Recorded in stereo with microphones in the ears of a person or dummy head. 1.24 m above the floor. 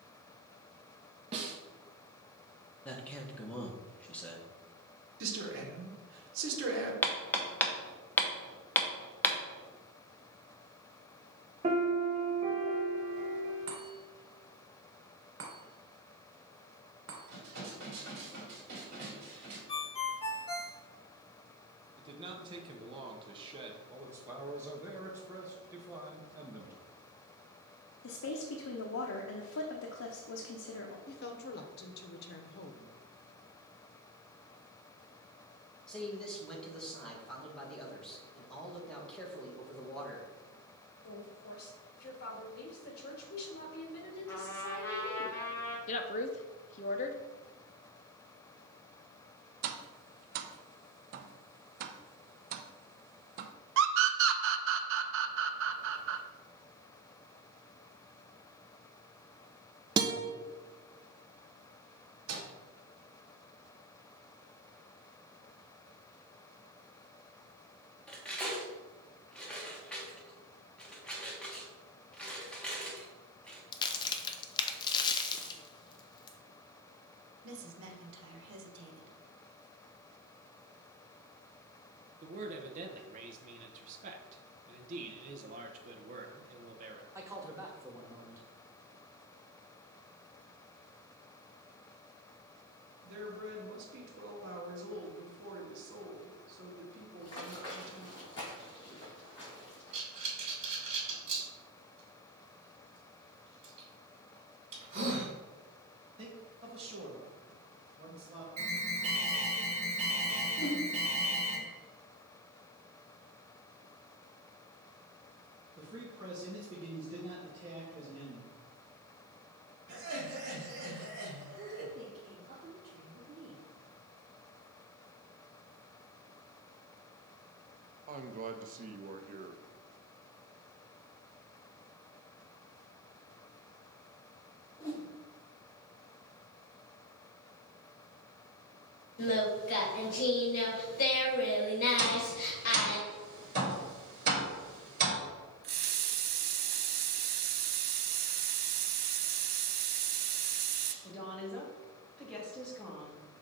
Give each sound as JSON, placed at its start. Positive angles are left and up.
{"t": 1.3, "sound": "a snare drum", "side_deg": -30, "distance_m": 1.1}
{"t": 2.9, "sound": "a man speaking", "side_deg": 10, "distance_m": 1.0}
{"t": 5.2, "sound": "a man speaking", "side_deg": -65, "distance_m": 1.6}
{"t": 7.0, "sound": "hammering", "side_deg": 15, "distance_m": 0.8}
{"t": 11.6, "sound": "a piano", "side_deg": -30, "distance_m": 1.0}
{"t": 13.7, "sound": "a chime", "side_deg": -50, "distance_m": 2.5}
{"t": 17.3, "sound": "dishes clattering", "side_deg": -55, "distance_m": 3.0}
{"t": 19.7, "sound": "a ringtone", "side_deg": 25, "distance_m": 0.5}
{"t": 22.0, "sound": "a man speaking", "side_deg": -20, "distance_m": 1.0}
{"t": 23.9, "sound": "a man speaking", "side_deg": -10, "distance_m": 1.1}
{"t": 28.0, "sound": "a woman speaking", "side_deg": 85, "distance_m": 0.7}
{"t": 31.1, "sound": "a woman speaking", "side_deg": 55, "distance_m": 0.8}
{"t": 35.9, "sound": "a man speaking", "side_deg": 5, "distance_m": 1.6}
{"t": 41.0, "sound": "a woman speaking", "side_deg": 55, "distance_m": 1.7}
{"t": 44.3, "sound": "a trumpet", "side_deg": 20, "distance_m": 1.4}
{"t": 45.9, "sound": "a woman speaking", "side_deg": 45, "distance_m": 0.8}
{"t": 49.6, "sound": "tapping", "side_deg": -50, "distance_m": 0.5}
{"t": 53.8, "sound": "a scream", "side_deg": -80, "distance_m": 0.6}
{"t": 60.0, "sound": "a guitar", "side_deg": -20, "distance_m": 0.7}
{"t": 62.3, "sound": "a microwave", "side_deg": -75, "distance_m": 1.8}
{"t": 68.1, "sound": "cutlery clinking", "side_deg": 5, "distance_m": 1.2}
{"t": 73.7, "sound": "a crack", "side_deg": 30, "distance_m": 0.5}
{"t": 77.4, "sound": "a woman speaking", "side_deg": -85, "distance_m": 1.3}
{"t": 82.2, "sound": "a man speaking", "side_deg": -40, "distance_m": 0.8}
{"t": 87.2, "sound": "a man speaking", "side_deg": -20, "distance_m": 1.1}
{"t": 93.0, "sound": "a woman speaking", "side_deg": -60, "distance_m": 1.6}
{"t": 97.2, "sound": "running footsteps", "side_deg": 30, "distance_m": 2.5}
{"t": 99.9, "sound": "breathing", "side_deg": -35, "distance_m": 3.0}
{"t": 106.2, "sound": "a man speaking", "side_deg": -25, "distance_m": 1.8}
{"t": 108.6, "sound": "an alarm", "side_deg": -35, "distance_m": 2.5}
{"t": 110.6, "sound": "a whoosh", "side_deg": 40, "distance_m": 2.0}
{"t": 115.8, "sound": "a man speaking", "side_deg": -15, "distance_m": 1.6}
{"t": 119.9, "sound": "laughter", "side_deg": -60, "distance_m": 2.5}
{"t": 121.6, "sound": "a woman speaking", "side_deg": -40, "distance_m": 2.5}
{"t": 128.1, "sound": "a man speaking", "side_deg": -45, "distance_m": 0.5}
{"t": 134.8, "sound": "a whoosh", "side_deg": 20, "distance_m": 1.3}
{"t": 139.2, "sound": "singing", "side_deg": 55, "distance_m": 2.5}
{"t": 142.0, "sound": "tapping", "side_deg": -50, "distance_m": 2.5}
{"t": 145.6, "sound": "a running tap", "side_deg": -60, "distance_m": 0.7}
{"t": 151.0, "sound": "a woman speaking", "side_deg": 10, "distance_m": 1.9}